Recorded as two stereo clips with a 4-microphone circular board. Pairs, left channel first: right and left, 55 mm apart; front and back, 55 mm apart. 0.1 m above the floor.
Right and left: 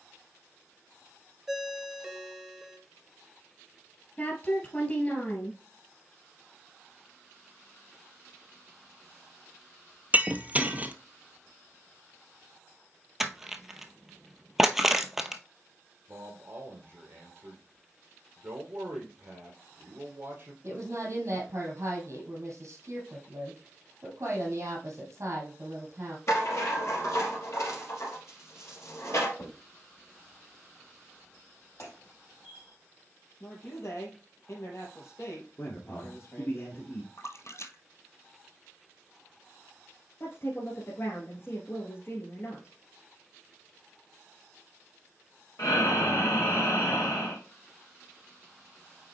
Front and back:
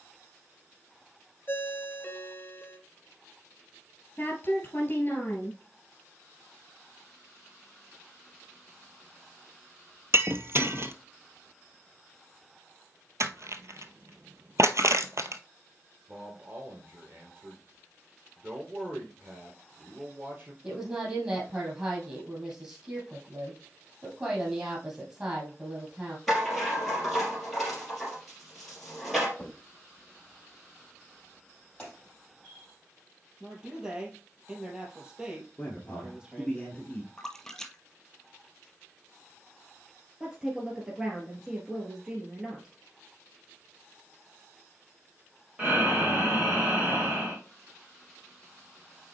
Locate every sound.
1.5 s a ringtone: 5° left, 1.0 m
4.2 s a woman speaking: 40° right, 2 m
10.1 s breaking glass: 145° left, 0.6 m
13.2 s crushing: 170° left, 0.6 m
16.1 s a man speaking: 135° left, 2.5 m
20.6 s a woman speaking: 120° left, 2.5 m
26.3 s a rattle: 90° right, 3 m
29.4 s a crack: 70° right, 4 m
33.4 s a man speaking: 105° right, 3 m
35.6 s a man speaking: 70° right, 2.5 m
37.2 s a splash: 80° right, 0.6 m
40.2 s a woman speaking: 105° right, 1.8 m
45.6 s breathing: 110° right, 2.5 m